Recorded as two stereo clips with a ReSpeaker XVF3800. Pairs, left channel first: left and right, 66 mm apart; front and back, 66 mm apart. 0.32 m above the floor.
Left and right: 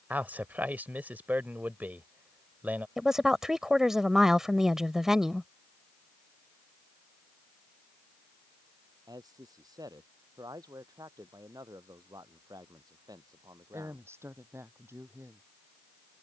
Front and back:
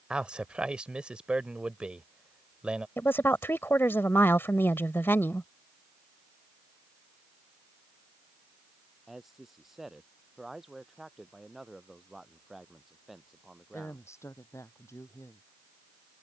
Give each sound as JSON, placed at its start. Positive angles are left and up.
{"t": 0.1, "sound": "a man speaking", "azimuth_deg": -120}
{"t": 3.0, "sound": "a woman speaking", "azimuth_deg": -15}
{"t": 9.1, "sound": "a man speaking", "azimuth_deg": -95}
{"t": 13.7, "sound": "a woman speaking", "azimuth_deg": -40}